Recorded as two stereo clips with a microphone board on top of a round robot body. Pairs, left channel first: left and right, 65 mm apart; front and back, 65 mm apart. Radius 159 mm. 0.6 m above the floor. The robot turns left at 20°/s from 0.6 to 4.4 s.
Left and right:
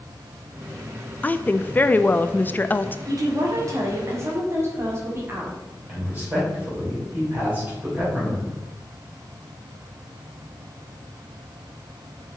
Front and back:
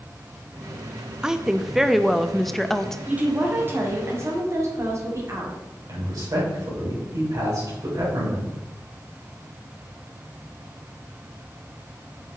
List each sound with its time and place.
1.2 s a woman speaking: 110° left, 0.6 m; by 3.0 s 75° left, 0.6 m
3.1 s a woman speaking: 110° right, 2 m; by 5.6 s 140° right, 2 m
5.9 s a man speaking: 150° right, 3.5 m